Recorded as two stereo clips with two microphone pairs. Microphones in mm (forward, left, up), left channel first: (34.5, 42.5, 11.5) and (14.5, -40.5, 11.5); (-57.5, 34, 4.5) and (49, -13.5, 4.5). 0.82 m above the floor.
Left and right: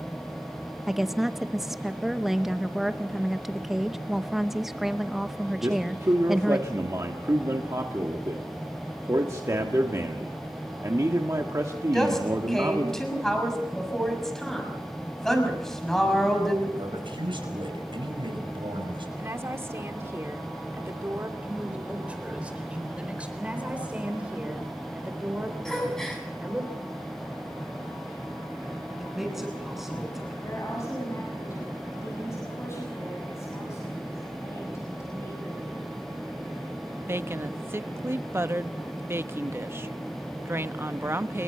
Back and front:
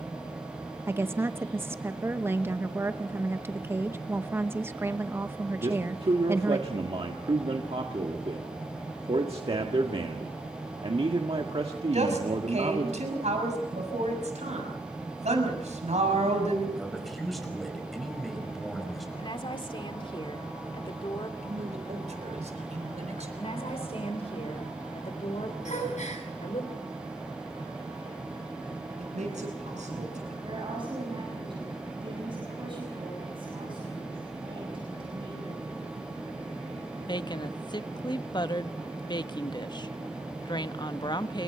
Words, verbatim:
I guess not, said Missus Pepper, laying down her work and coming up to the cage, while Phronsie, scrambling off from her this chair, and her reflection of mine proved unpopular a bit, for it stabbed their vanity, and needed my oppressive Dusk more than came two hours before its time. Thunder snarled and I refused to wait any minute more. And as I stand here at the door of community interest, the next and as I stand here at the door of I look, it makes it possible to there are also bake in a thickly buttered baking dish. Drain on brown paper.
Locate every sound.
0.9 s a woman speaking: 25° right, 0.9 m
5.6 s a man speaking: 55° right, 1.7 m
11.9 s a woman speaking: 10° right, 6 m
16.8 s a man speaking: 115° right, 5 m
19.2 s a woman speaking: 165° right, 2.0 m
21.4 s a man speaking: 30° right, 4.5 m
23.4 s a woman speaking: straight behind, 3.5 m
25.6 s a gasp: 160° left, 7 m
29.0 s a man speaking: 15° right, 8.5 m
30.4 s a woman speaking: 20° left, 6.5 m
37.1 s a woman speaking: 160° right, 0.6 m